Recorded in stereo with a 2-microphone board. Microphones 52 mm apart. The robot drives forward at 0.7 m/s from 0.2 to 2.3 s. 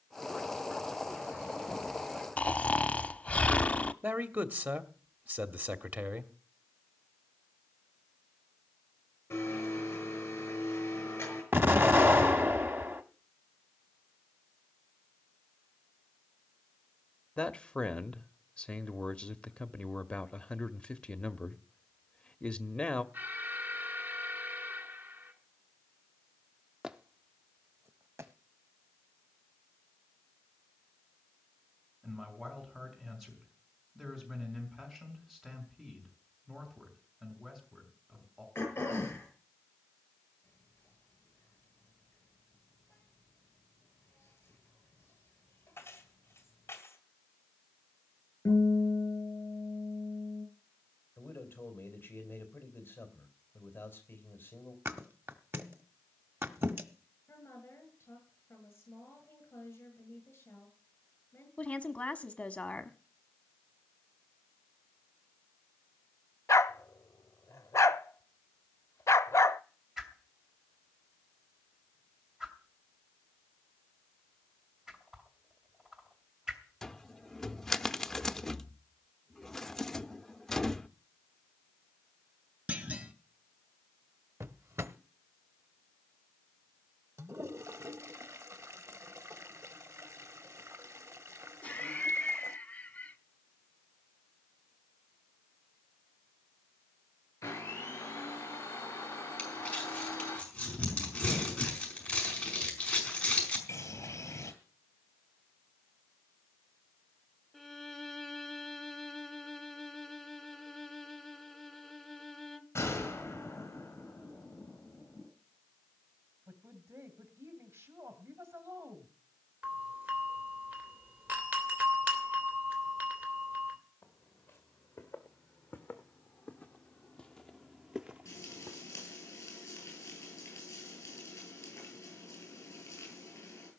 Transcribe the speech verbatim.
"Very good, sir," said the secretary. That friend, saying the words as if the company were about a hundred and fifty in number, is now... And my wild heart answered, "There has been an impassioned stampede northward and westward of all." The widow told me that she had made a pretty good supper, but without speaking a single... Her mother took from a small enclosure beneath a shelf. What handsome glasses those are. But good day, good evening, sure, leave us alone.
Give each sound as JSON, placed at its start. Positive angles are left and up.
{"t": 2.4, "sound": "snoring", "side_deg": 30, "distance_m": 0.5}
{"t": 4.0, "sound": "a man speaking", "side_deg": -40, "distance_m": 1.0}
{"t": 9.3, "sound": "a blender", "side_deg": 50, "distance_m": 5.0}
{"t": 11.5, "sound": "an explosion", "side_deg": -45, "distance_m": 0.9}
{"t": 17.4, "sound": "a man speaking", "side_deg": 20, "distance_m": 0.7}
{"t": 23.1, "sound": "an alarm", "side_deg": -45, "distance_m": 2.5}
{"t": 26.8, "sound": "footsteps", "side_deg": -10, "distance_m": 0.8}
{"t": 32.0, "sound": "a man speaking", "side_deg": -10, "distance_m": 5.5}
{"t": 38.5, "sound": "throat clearing", "side_deg": 50, "distance_m": 7.0}
{"t": 40.4, "sound": "whispering", "side_deg": 50, "distance_m": 8.5}
{"t": 45.8, "sound": "keys jangling", "side_deg": 55, "distance_m": 2.5}
{"t": 48.5, "sound": "a guitar", "side_deg": 75, "distance_m": 7.0}
{"t": 51.2, "sound": "a man speaking", "side_deg": 45, "distance_m": 3.5}
{"t": 54.9, "sound": "a thud", "side_deg": -55, "distance_m": 1.3}
{"t": 57.3, "sound": "a woman speaking", "side_deg": 55, "distance_m": 9.5}
{"t": 61.6, "sound": "a woman speaking", "side_deg": 25, "distance_m": 1.0}
{"t": 66.5, "sound": "a dog barking", "side_deg": 80, "distance_m": 0.6}
{"t": 70.0, "sound": "a whoosh", "side_deg": -10, "distance_m": 2.5}
{"t": 76.8, "sound": "a cupboard door", "side_deg": 10, "distance_m": 0.6}
{"t": 82.7, "sound": "a clunk", "side_deg": -25, "distance_m": 1.1}
{"t": 84.4, "sound": "a drawer", "side_deg": -70, "distance_m": 0.7}
{"t": 87.2, "sound": "a toilet flushing", "side_deg": -70, "distance_m": 0.7}
{"t": 91.6, "sound": "laughter", "side_deg": 30, "distance_m": 0.9}
{"t": 97.4, "sound": "a blender", "side_deg": 80, "distance_m": 9.0}
{"t": 99.4, "sound": "crumpling", "side_deg": 25, "distance_m": 5.0}
{"t": 103.7, "sound": "a bird", "side_deg": 75, "distance_m": 2.5}
{"t": 107.5, "sound": "a violin", "side_deg": 0, "distance_m": 1.1}
{"t": 112.8, "sound": "a gunshot", "side_deg": 60, "distance_m": 3.5}
{"t": 116.5, "sound": "a woman speaking", "side_deg": -75, "distance_m": 3.0}
{"t": 119.6, "sound": "a doorbell", "side_deg": -40, "distance_m": 2.5}
{"t": 124.0, "sound": "footsteps", "side_deg": 50, "distance_m": 3.0}
{"t": 128.2, "sound": "frying", "side_deg": 75, "distance_m": 7.0}